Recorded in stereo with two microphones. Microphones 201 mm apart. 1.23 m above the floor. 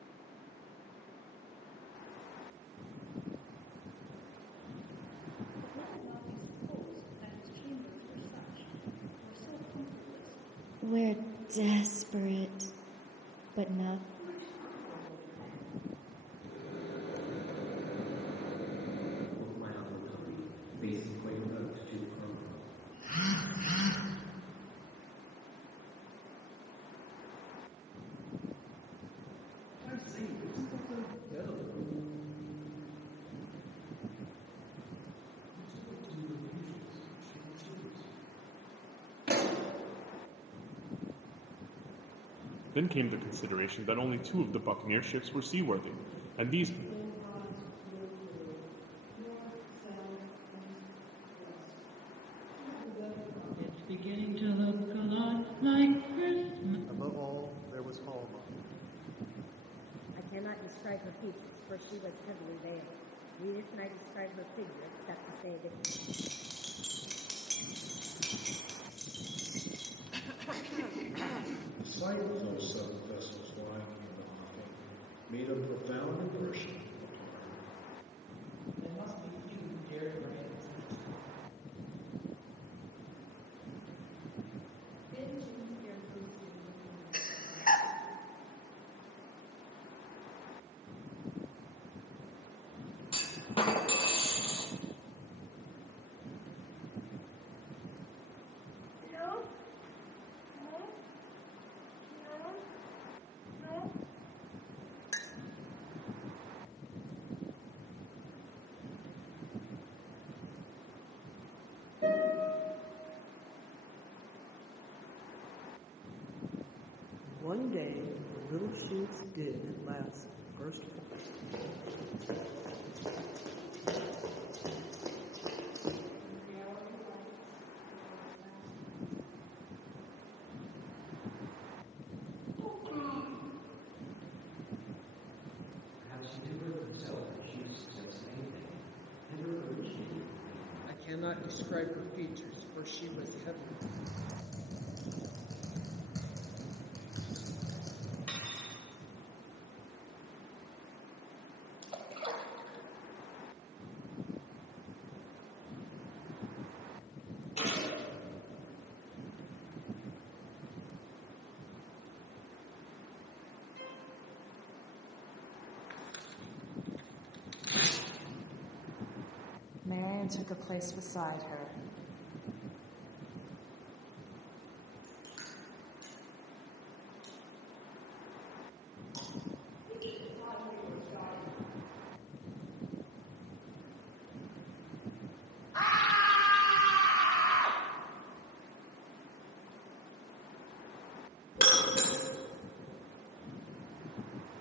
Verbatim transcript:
We're desperate, but not. Then came the consideration that only two of the buccaneer ships were seaworthy, and these... It's beginning to look a lot like Christmas. Above all, there was Alma. I cannot describe her features, for she was heavily veiled. Neither can I describe her figure, except to say that... The sight of those seven vessels lying in the offing made a profound impression upon her. There must be few who dare to reign in such a spot. One day, the little shoots did at last burst forth. Oh God! Perhaps you knew her herself if she was success anything, and her originated. I cannot describe her features, for she was heavenly. Marion took a place beside her.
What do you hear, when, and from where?
5.6 s a woman speaking: 45° left (ahead or behind), 2.5 m
10.8 s a woman speaking: 35° right (ahead or behind), 0.6 m
14.2 s a woman speaking: 10° left (ahead or behind), 8.5 m
16.4 s a microwave: 60° left (ahead or behind), 1.6 m
19.4 s a man speaking: 85° left, 2.0 m
22.9 s a phone buzzing: 40° left (ahead or behind), 1.8 m
29.7 s a man speaking: 5° left (ahead or behind), 2 m
31.7 s a guitar: 5° left (ahead or behind), 2.5 m
35.5 s a man speaking: 20° left (ahead or behind), 8.5 m
39.3 s a pop: 55° right (ahead or behind), 1.9 m
42.8 s a man speaking: 30° right (ahead or behind), 0.5 m
46.8 s a woman speaking: 40° left (ahead or behind), 5.5 m
53.6 s singing: 80° right, 1.5 m
56.9 s a man speaking: 20° right (ahead or behind), 1.0 m
60.1 s a woman speaking: 65° left (ahead or behind), 0.6 m
65.8 s keys jangling: centre (ahead or behind), 2.5 m
70.0 s throat clearing: 5° left (ahead or behind), 0.9 m
71.8 s a man speaking: 75° left (ahead or behind), 2.5 m
78.7 s a woman speaking: 35° left (ahead or behind), 6 m
85.1 s a woman speaking: 5° left (ahead or behind), 5.5 m
87.1 s breathing: 45° left (ahead or behind), 0.7 m
93.1 s a clunk: 30° left (ahead or behind), 1.5 m
99.0 s a child speaking: 10° left (ahead or behind), 0.6 m
105.1 s a clink: 15° left (ahead or behind), 0.5 m
112.0 s a guitar: 30° right (ahead or behind), 7.5 m
117.2 s a woman speaking: 15° right (ahead or behind), 1.3 m
121.1 s running footsteps: 15° right (ahead or behind), 6 m
126.2 s a woman speaking: 5° left (ahead or behind), 6 m
132.6 s a child speaking: 25° left (ahead or behind), 6 m
136.0 s a man speaking: 10° left (ahead or behind), 8.5 m
140.9 s a woman speaking: 65° left (ahead or behind), 1.1 m
143.8 s typing on a keyboard: 20° left (ahead or behind), 3 m
148.3 s cutlery clinking: 10° left (ahead or behind), 3.5 m
151.8 s a splash: 30° right (ahead or behind), 2 m
157.6 s a gunshot: 35° left (ahead or behind), 4.5 m
163.8 s a violin: 65° left (ahead or behind), 2.5 m
165.9 s tearing paper: 65° left (ahead or behind), 1.4 m
169.8 s a woman speaking: 20° left (ahead or behind), 0.8 m
175.0 s crushing: 20° left (ahead or behind), 7 m
179.9 s a woman speaking: 45° left (ahead or behind), 4.5 m
185.7 s a scream: 15° left (ahead or behind), 1.6 m
191.6 s breaking glass: 50° left (ahead or behind), 3 m